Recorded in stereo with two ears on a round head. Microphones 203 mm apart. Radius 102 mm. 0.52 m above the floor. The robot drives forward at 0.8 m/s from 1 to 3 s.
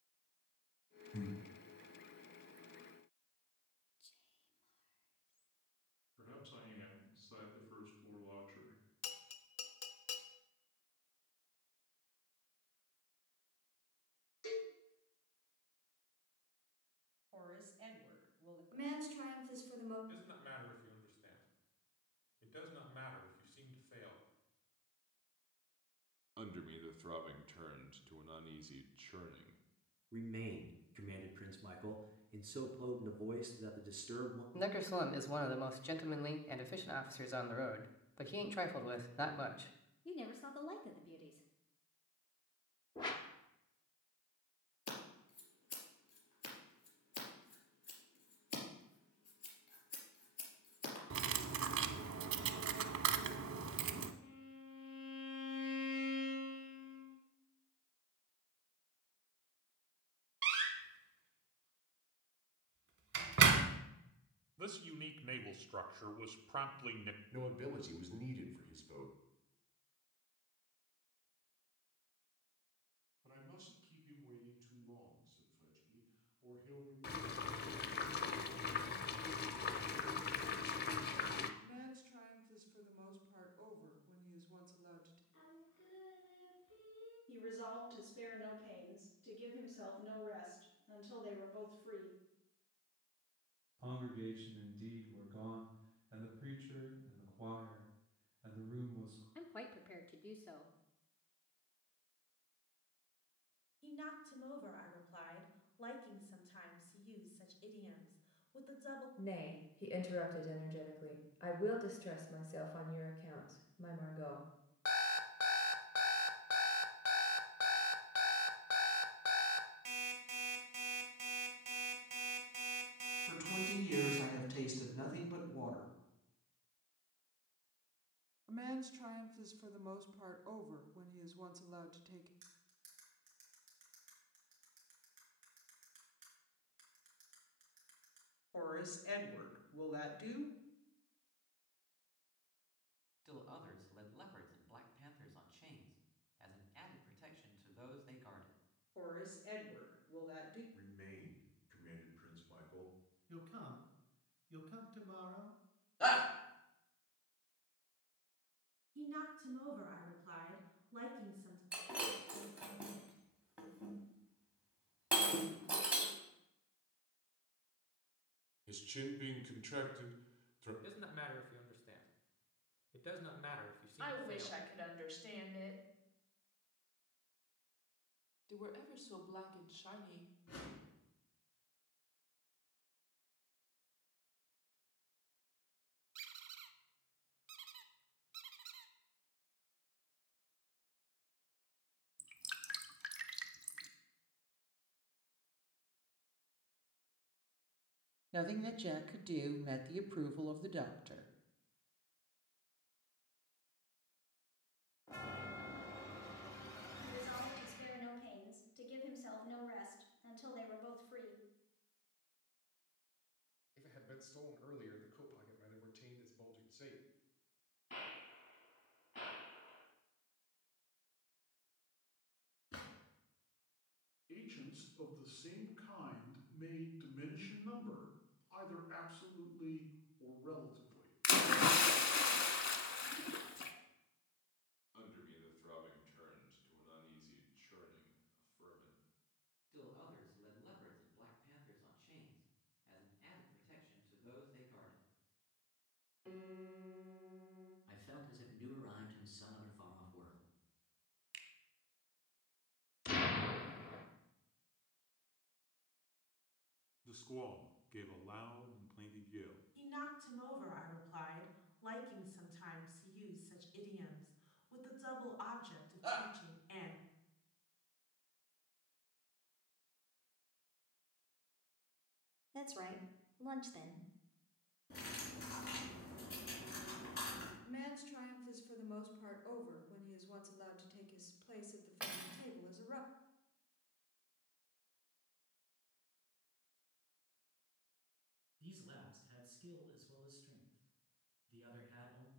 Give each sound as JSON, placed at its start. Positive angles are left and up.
{"t": 1.1, "sound": "breathing", "side_deg": 40, "distance_m": 2.0}
{"t": 4.0, "sound": "whispering", "side_deg": 25, "distance_m": 0.7}
{"t": 6.2, "sound": "a man speaking", "side_deg": 65, "distance_m": 5.0}
{"t": 9.0, "sound": "a bell", "side_deg": 65, "distance_m": 0.7}
{"t": 14.4, "sound": "a cowbell", "side_deg": 70, "distance_m": 5.0}
{"t": 17.3, "sound": "a woman speaking", "side_deg": -25, "distance_m": 2.5}
{"t": 18.7, "sound": "a woman speaking", "side_deg": -35, "distance_m": 2.5}
{"t": 20.1, "sound": "a man speaking", "side_deg": 45, "distance_m": 3.0}
{"t": 26.4, "sound": "a man speaking", "side_deg": -25, "distance_m": 0.7}
{"t": 30.1, "sound": "a man speaking", "side_deg": -20, "distance_m": 1.3}
{"t": 34.5, "sound": "a man speaking", "side_deg": 10, "distance_m": 0.7}
{"t": 40.0, "sound": "a woman speaking", "side_deg": 25, "distance_m": 0.8}
{"t": 43.0, "sound": "a whoosh", "side_deg": 20, "distance_m": 1.0}
{"t": 44.9, "sound": "scissors", "side_deg": 75, "distance_m": 3.0}
{"t": 51.1, "sound": "cutlery clinking", "side_deg": -60, "distance_m": 0.7}
{"t": 54.2, "sound": "a violin", "side_deg": 75, "distance_m": 2.5}
{"t": 60.4, "sound": "a door slam", "side_deg": -50, "distance_m": 1.0}
{"t": 64.6, "sound": "a man speaking", "side_deg": -20, "distance_m": 0.7}
{"t": 67.3, "sound": "a man speaking", "side_deg": -25, "distance_m": 1.7}
{"t": 73.2, "sound": "a man speaking", "side_deg": -15, "distance_m": 4.5}
{"t": 77.0, "sound": "boiling", "side_deg": 45, "distance_m": 0.7}
{"t": 81.6, "sound": "a woman speaking", "side_deg": -40, "distance_m": 1.0}
{"t": 85.3, "sound": "singing", "side_deg": 60, "distance_m": 3.5}
{"t": 87.3, "sound": "a woman speaking", "side_deg": 30, "distance_m": 5.5}
{"t": 93.8, "sound": "a man speaking", "side_deg": -20, "distance_m": 3.0}
{"t": 99.3, "sound": "a woman speaking", "side_deg": 10, "distance_m": 0.7}
{"t": 103.8, "sound": "a woman speaking", "side_deg": 30, "distance_m": 1.9}
{"t": 109.2, "sound": "a woman speaking", "side_deg": 30, "distance_m": 2.5}
{"t": 114.8, "sound": "an alarm clock", "side_deg": 70, "distance_m": 0.8}
{"t": 119.8, "sound": "an alarm clock", "side_deg": -35, "distance_m": 1.9}
{"t": 123.3, "sound": "a woman speaking", "side_deg": 55, "distance_m": 4.0}
{"t": 128.5, "sound": "a woman speaking", "side_deg": -15, "distance_m": 0.7}
{"t": 132.4, "sound": "cutlery clinking", "side_deg": -35, "distance_m": 4.5}
{"t": 138.5, "sound": "a woman speaking", "side_deg": 70, "distance_m": 1.9}
{"t": 143.2, "sound": "a man speaking", "side_deg": -5, "distance_m": 2.5}
{"t": 148.9, "sound": "a woman speaking", "side_deg": 20, "distance_m": 1.9}
{"t": 150.7, "sound": "a man speaking", "side_deg": 80, "distance_m": 5.5}
{"t": 153.3, "sound": "a man speaking", "side_deg": -35, "distance_m": 3.0}
{"t": 156.0, "sound": "a shout", "side_deg": 5, "distance_m": 3.0}
{"t": 158.9, "sound": "a woman speaking", "side_deg": -35, "distance_m": 5.0}
{"t": 161.7, "sound": "breaking glass", "side_deg": -5, "distance_m": 2.5}
{"t": 168.7, "sound": "a man speaking", "side_deg": -30, "distance_m": 1.5}
{"t": 170.8, "sound": "a man speaking", "side_deg": 30, "distance_m": 1.8}
{"t": 174.0, "sound": "a woman speaking", "side_deg": 0, "distance_m": 3.5}
{"t": 178.5, "sound": "a woman speaking", "side_deg": 25, "distance_m": 1.4}
{"t": 180.5, "sound": "a whoosh", "side_deg": 80, "distance_m": 4.0}
{"t": 186.2, "sound": "a squeak", "side_deg": -55, "distance_m": 0.9}
{"t": 192.2, "sound": "dripping", "side_deg": -5, "distance_m": 0.6}
{"t": 198.3, "sound": "a woman speaking", "side_deg": -25, "distance_m": 0.7}
{"t": 205.1, "sound": "a chime", "side_deg": 15, "distance_m": 1.1}
{"t": 207.0, "sound": "a woman speaking", "side_deg": 55, "distance_m": 3.0}
{"t": 213.8, "sound": "a man speaking", "side_deg": 55, "distance_m": 3.0}
{"t": 217.9, "sound": "a gunshot", "side_deg": 35, "distance_m": 4.0}
{"t": 222.7, "sound": "a drawer", "side_deg": 75, "distance_m": 3.0}
{"t": 224.3, "sound": "a man speaking", "side_deg": 70, "distance_m": 5.5}
{"t": 231.2, "sound": "a splash", "side_deg": 55, "distance_m": 1.2}
{"t": 234.9, "sound": "a man speaking", "side_deg": 35, "distance_m": 4.5}
{"t": 239.7, "sound": "a man speaking", "side_deg": 40, "distance_m": 4.5}
{"t": 246.2, "sound": "a piano", "side_deg": -5, "distance_m": 1.8}
{"t": 247.9, "sound": "a man speaking", "side_deg": 70, "distance_m": 4.5}
{"t": 251.3, "sound": "a finger snap", "side_deg": -50, "distance_m": 1.2}
{"t": 253.1, "sound": "an explosion", "side_deg": 40, "distance_m": 1.1}
{"t": 257.1, "sound": "a man speaking", "side_deg": 5, "distance_m": 0.9}
{"t": 259.8, "sound": "a woman speaking", "side_deg": 70, "distance_m": 3.0}
{"t": 266.0, "sound": "a shout", "side_deg": -20, "distance_m": 2.5}
{"t": 272.5, "sound": "a woman speaking", "side_deg": -20, "distance_m": 1.2}
{"t": 274.9, "sound": "cutlery clinking", "side_deg": 45, "distance_m": 4.0}
{"t": 277.6, "sound": "a woman speaking", "side_deg": 45, "distance_m": 1.9}
{"t": 282.0, "sound": "cutlery clinking", "side_deg": -5, "distance_m": 1.4}
{"t": 288.6, "sound": "a man speaking", "side_deg": -25, "distance_m": 5.0}